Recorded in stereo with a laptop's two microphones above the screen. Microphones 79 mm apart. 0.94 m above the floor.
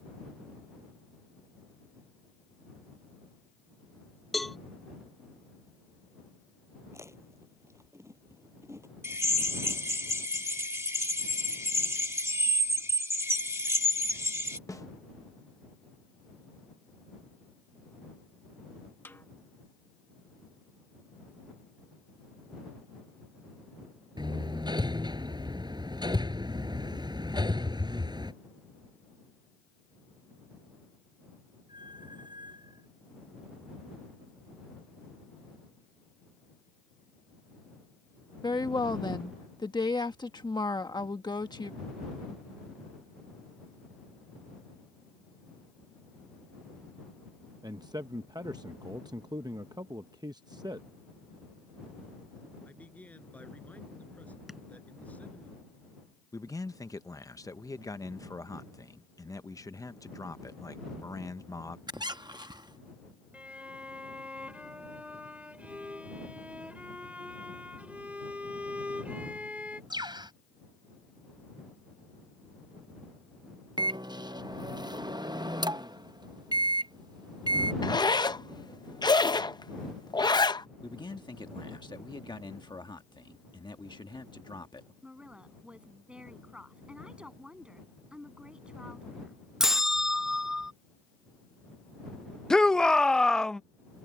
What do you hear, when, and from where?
4.3 s a cowbell: centre (ahead or behind)
6.9 s chewing: 40° right (ahead or behind)
9.0 s a drill: 35° right (ahead or behind)
14.7 s a snare drum: 45° left (ahead or behind)
19.1 s a snare drum: 30° left (ahead or behind)
24.2 s hammering: 65° right (ahead or behind)
27.4 s a phone buzzing: 85° right
31.7 s a squeak: 75° right (ahead or behind)
38.4 s a woman speaking: 70° left (ahead or behind)
47.6 s a man speaking: 60° right (ahead or behind)
52.6 s a man speaking: 20° left (ahead or behind)
54.5 s tapping: 5° right (ahead or behind)
56.3 s a man speaking: 45° left (ahead or behind)
61.9 s a squeak: 65° right (ahead or behind)
63.3 s a violin: 20° right (ahead or behind)
69.9 s a bird: 70° right (ahead or behind)
73.8 s a microwave: 65° right (ahead or behind)
77.8 s a zipper: 65° left (ahead or behind)
80.8 s a man speaking: 75° left (ahead or behind)
85.0 s a woman speaking: 10° right (ahead or behind)
89.6 s a bell: 5° right (ahead or behind)
92.5 s a shout: 10° left (ahead or behind)